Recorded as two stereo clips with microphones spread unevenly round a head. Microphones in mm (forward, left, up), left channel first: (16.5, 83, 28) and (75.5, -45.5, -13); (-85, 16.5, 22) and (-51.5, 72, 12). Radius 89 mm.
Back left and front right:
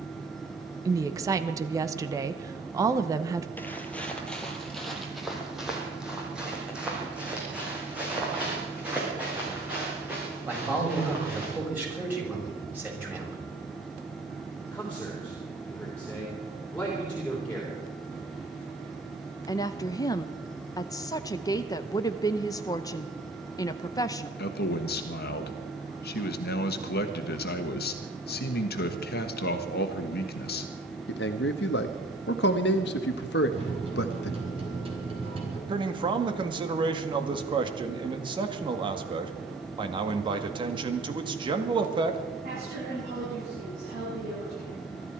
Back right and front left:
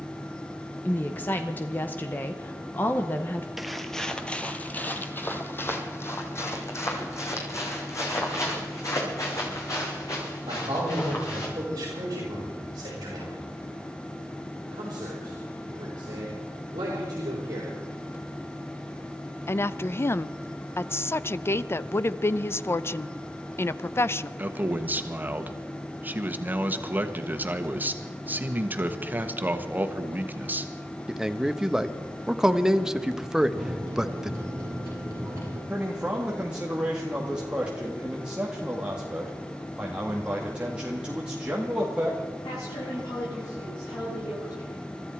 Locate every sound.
0.8 s a woman speaking: 60° right, 0.9 m
3.6 s footsteps: 155° left, 1.2 m; by 11.5 s 150° right, 6 m
10.5 s a man speaking: 10° left, 6 m
14.7 s a man speaking: 30° left, 3.5 m
19.5 s a woman speaking: 170° right, 0.6 m
24.4 s a man speaking: 110° left, 1.4 m
31.1 s a man speaking: 140° left, 1.1 m
33.5 s a microwave: 15° right, 4 m
35.7 s a man speaking: 20° right, 1.8 m
42.4 s a woman speaking: 115° right, 7.5 m